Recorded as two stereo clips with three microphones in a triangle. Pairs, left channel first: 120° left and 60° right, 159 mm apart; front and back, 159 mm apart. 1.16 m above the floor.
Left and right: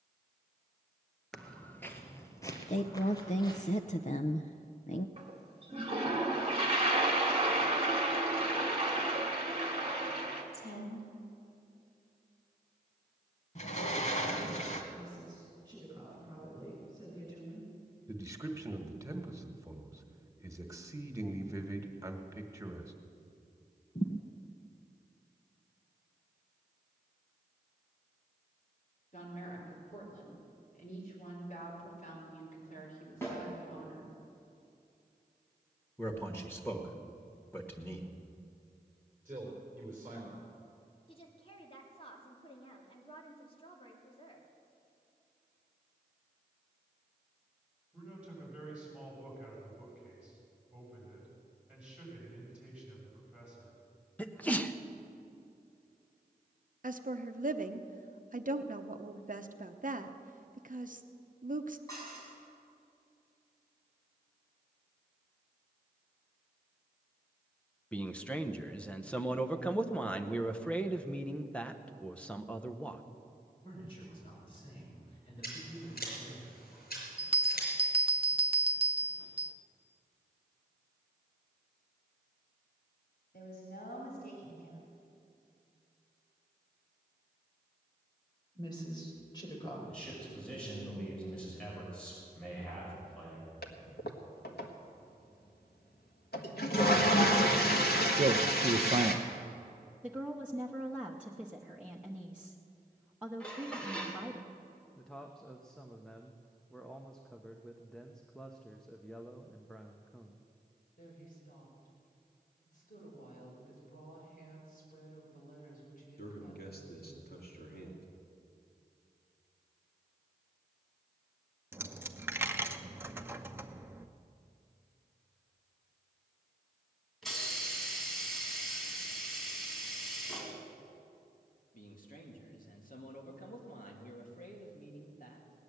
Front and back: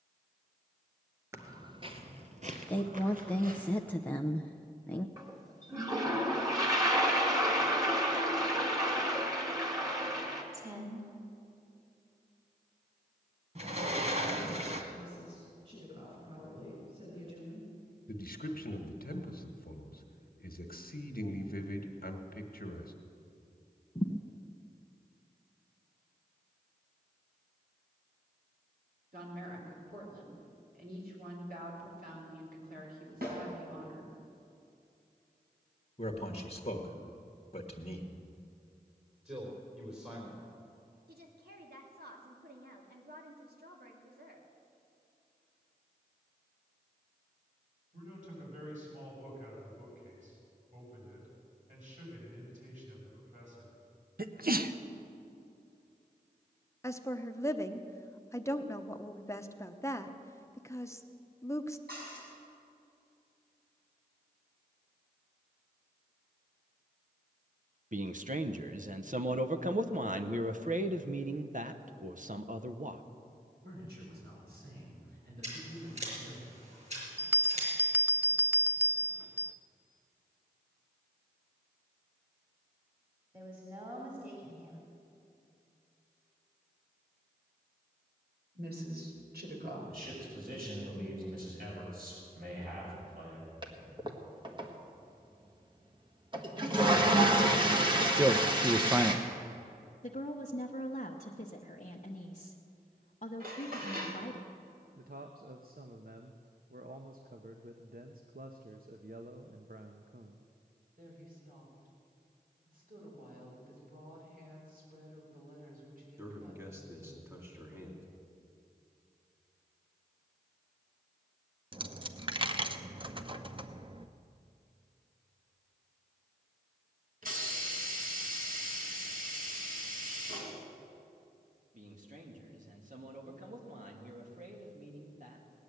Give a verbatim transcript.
They brought things said to them. Thank ten. Missus Petercroft, probably. So, Benjamin? The description of the temple as follows is exceedingly vivid and picturesque. John Merrick of Portland, and each one bowed profoundly and declared he was highly honored. Whereupon she spoke, but to me. Still, he was silent. He just carried that sauce and pudding out and brought in some strawberry preserve. Bruno took a very small book out of a bookcase, opened it, and shook it in imitation of the professor. As for her living, I don't know what will be best about that, because Luke's... Being strangers and somewhat overcome with wine, we were afraid of meeting that or some other walk. Furniture was not the same, and the figure was square. There was no mistaking him. Missus Chittercroft. The ship's physician believes Missus Everts may have the plague. Still, she was silent. The girl was never allowed to visit her Aunt Anise, although frequently invited. The tops of some of them were almost covered with dense clusters of yellow and brown cone. There he stopped, and stood a while with his broad hands spread over the letters which he had Durham guessed this and touched her hand. Being strangers and somewhat overcome with wine, we were afraid of meeting that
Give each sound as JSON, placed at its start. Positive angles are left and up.
{"t": 1.3, "sound": "footsteps", "azimuth_deg": -160, "distance_m": 1.1}
{"t": 2.7, "sound": "a woman speaking", "azimuth_deg": 80, "distance_m": 0.6}
{"t": 5.2, "sound": "a toilet flushing", "azimuth_deg": -115, "distance_m": 2.0}
{"t": 10.5, "sound": "a woman speaking", "azimuth_deg": 110, "distance_m": 2.5}
{"t": 13.6, "sound": "a sliding door", "azimuth_deg": 145, "distance_m": 1.7}
{"t": 14.9, "sound": "a woman speaking", "azimuth_deg": -125, "distance_m": 7.5}
{"t": 18.1, "sound": "a man speaking", "azimuth_deg": 10, "distance_m": 1.6}
{"t": 23.9, "sound": "a thud", "azimuth_deg": 80, "distance_m": 2.0}
{"t": 29.1, "sound": "a woman speaking", "azimuth_deg": 160, "distance_m": 4.5}
{"t": 33.2, "sound": "a snare drum", "azimuth_deg": -165, "distance_m": 5.0}
{"t": 36.0, "sound": "a man speaking", "azimuth_deg": 45, "distance_m": 1.3}
{"t": 39.2, "sound": "a man speaking", "azimuth_deg": -130, "distance_m": 3.5}
{"t": 41.1, "sound": "a woman speaking", "azimuth_deg": 175, "distance_m": 2.5}
{"t": 47.9, "sound": "a man speaking", "azimuth_deg": -145, "distance_m": 7.0}
{"t": 54.2, "sound": "a sneeze", "azimuth_deg": -160, "distance_m": 0.9}
{"t": 56.8, "sound": "a woman speaking", "azimuth_deg": -70, "distance_m": 0.9}
{"t": 61.9, "sound": "dishes clattering", "azimuth_deg": -170, "distance_m": 6.5}
{"t": 67.9, "sound": "a man speaking", "azimuth_deg": -160, "distance_m": 0.9}
{"t": 73.6, "sound": "a man speaking", "azimuth_deg": 175, "distance_m": 5.5}
{"t": 75.4, "sound": "scissors", "azimuth_deg": 135, "distance_m": 5.5}
{"t": 77.2, "sound": "a bell", "azimuth_deg": -105, "distance_m": 0.8}
{"t": 83.3, "sound": "a woman speaking", "azimuth_deg": 115, "distance_m": 3.0}
{"t": 88.5, "sound": "a woman speaking", "azimuth_deg": -175, "distance_m": 4.0}
{"t": 89.9, "sound": "a man speaking", "azimuth_deg": -155, "distance_m": 6.0}
{"t": 93.6, "sound": "a toilet flushing", "azimuth_deg": 120, "distance_m": 1.5}
{"t": 98.2, "sound": "a man speaking", "azimuth_deg": -105, "distance_m": 0.6}
{"t": 100.0, "sound": "a woman speaking", "azimuth_deg": 20, "distance_m": 1.0}
{"t": 103.4, "sound": "dishes clattering", "azimuth_deg": -155, "distance_m": 2.5}
{"t": 105.0, "sound": "a man speaking", "azimuth_deg": -155, "distance_m": 0.8}
{"t": 111.0, "sound": "a woman speaking", "azimuth_deg": 155, "distance_m": 6.0}
{"t": 116.2, "sound": "a man speaking", "azimuth_deg": 105, "distance_m": 2.5}
{"t": 121.7, "sound": "a dropped coin", "azimuth_deg": -130, "distance_m": 0.7}
{"t": 127.2, "sound": "a hiss", "azimuth_deg": -150, "distance_m": 3.0}
{"t": 131.7, "sound": "a man speaking", "azimuth_deg": 150, "distance_m": 2.0}